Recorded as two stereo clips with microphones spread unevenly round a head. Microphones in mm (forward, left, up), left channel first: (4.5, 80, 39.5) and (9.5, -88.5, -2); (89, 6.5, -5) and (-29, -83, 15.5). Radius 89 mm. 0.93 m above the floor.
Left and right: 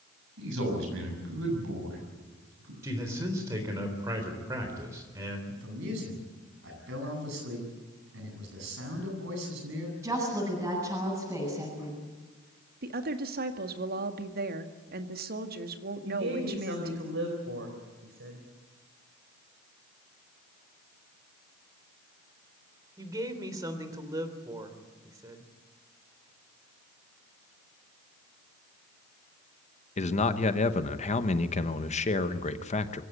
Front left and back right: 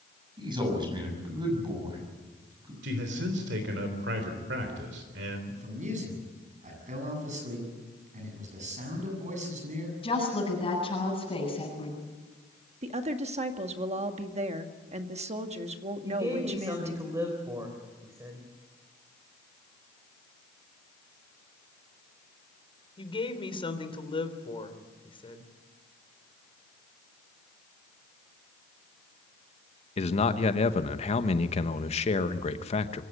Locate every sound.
0.4 s a man speaking: 85° right, 7 m
2.8 s a man speaking: 160° right, 4 m
5.5 s a man speaking: 105° right, 8 m
10.0 s a woman speaking: 15° right, 7.5 m
12.8 s a woman speaking: 100° right, 1.9 m
16.0 s a woman speaking: 75° right, 4 m
23.0 s a woman speaking: 20° right, 3.5 m
30.0 s a man speaking: 40° left, 1.1 m